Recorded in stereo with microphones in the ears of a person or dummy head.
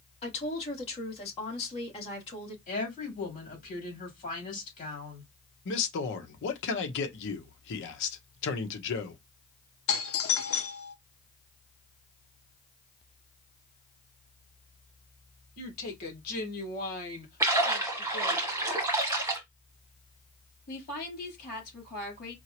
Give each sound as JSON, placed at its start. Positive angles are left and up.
{"t": 0.2, "sound": "a woman speaking", "side_deg": 35, "distance_m": 2.0}
{"t": 2.7, "sound": "a woman speaking", "side_deg": 45, "distance_m": 3.5}
{"t": 5.7, "sound": "a man speaking", "side_deg": 65, "distance_m": 0.9}
{"t": 9.9, "sound": "a doorbell", "side_deg": 65, "distance_m": 0.6}
{"t": 15.6, "sound": "a woman speaking", "side_deg": 50, "distance_m": 1.6}
{"t": 17.4, "sound": "a splash", "side_deg": -15, "distance_m": 0.9}
{"t": 20.7, "sound": "a woman speaking", "side_deg": 50, "distance_m": 3.5}